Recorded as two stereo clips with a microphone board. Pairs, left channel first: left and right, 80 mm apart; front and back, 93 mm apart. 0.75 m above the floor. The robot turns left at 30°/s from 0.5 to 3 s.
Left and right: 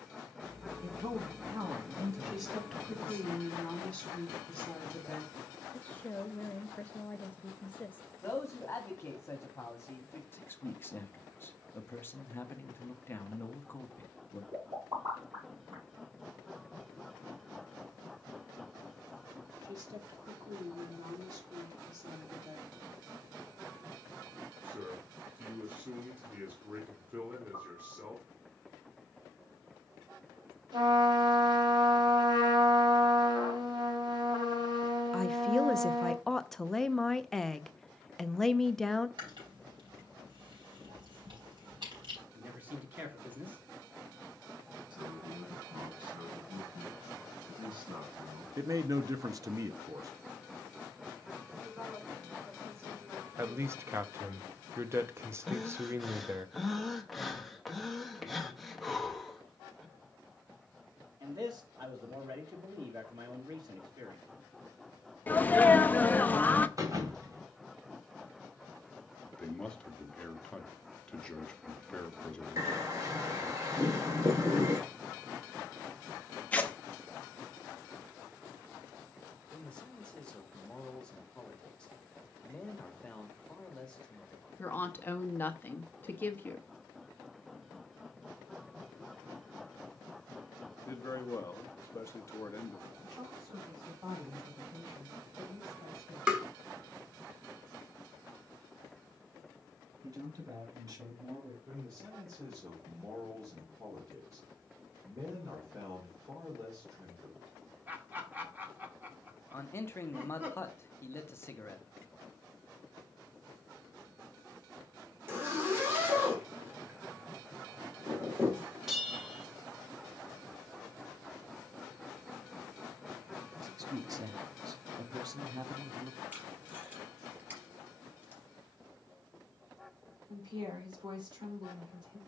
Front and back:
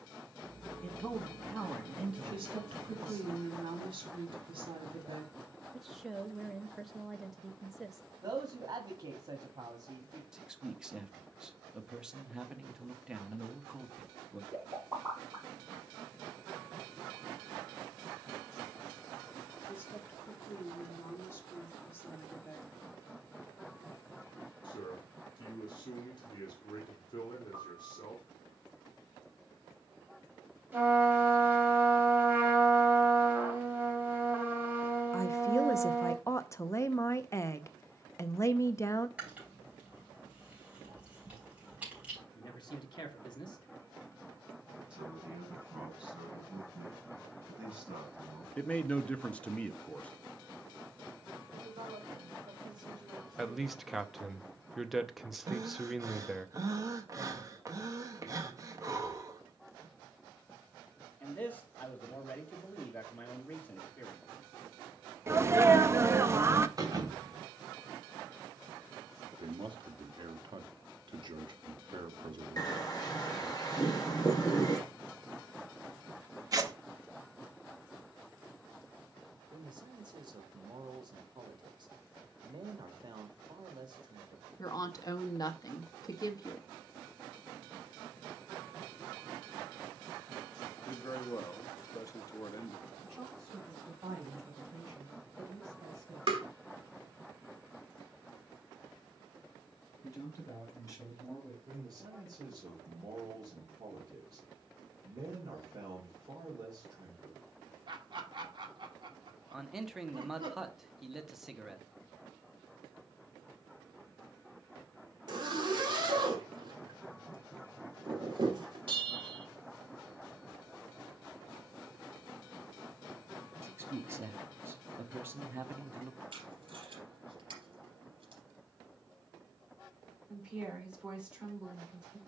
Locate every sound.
0.8 s a man speaking: 70° right, 1.4 m; by 3.2 s 135° right, 1.4 m
2.2 s a woman speaking: 160° right, 2 m; by 5.4 s 175° left, 2 m
5.7 s a woman speaking: 90° left, 0.6 m
8.2 s a man speaking: 150° left, 1.4 m
10.3 s a man speaking: 105° left, 0.9 m
14.5 s a pop: 115° right, 5 m
19.6 s a woman speaking: 60° right, 2 m
24.6 s a man speaking: 25° right, 1.4 m
27.5 s a piano: 115° right, 4.5 m
30.7 s a trumpet: 110° right, 2 m
35.1 s a woman speaking: 5° left, 0.5 m
39.2 s chewing: 105° right, 4.5 m
42.4 s a man speaking: 30° right, 1.8 m
44.9 s a man speaking: 105° right, 5 m
48.6 s a man speaking: 70° right, 0.6 m
51.5 s a woman speaking: 145° right, 3 m
53.4 s a man speaking: 95° right, 0.7 m
55.5 s breathing: straight behind, 0.9 m
61.2 s a man speaking: 70° right, 1.5 m
65.3 s a sneeze: 145° left, 0.5 m
66.8 s a thud: 135° right, 1.7 m
69.3 s a man speaking: 170° left, 1.1 m
72.6 s a bird: 50° right, 2 m
76.5 s tearing paper: 155° left, 0.8 m
79.5 s a man speaking: 165° left, 1.4 m
84.6 s a woman speaking: 30° left, 0.9 m
90.9 s a man speaking: 45° left, 0.8 m
93.0 s a woman speaking: 120° right, 3 m
96.3 s tapping: 165° right, 1.4 m
100.0 s a man speaking: 55° right, 3.5 m
101.6 s a man speaking: 130° right, 3.5 m
107.9 s laughter: 155° right, 1.9 m
109.5 s a man speaking: 95° left, 0.9 m
115.3 s a zipper: 150° right, 2.5 m
118.9 s a bell: 175° right, 1.2 m
123.6 s a man speaking: 120° right, 1.0 m
126.3 s tape being pulled: 160° right, 3 m
130.3 s a woman speaking: 100° right, 2.5 m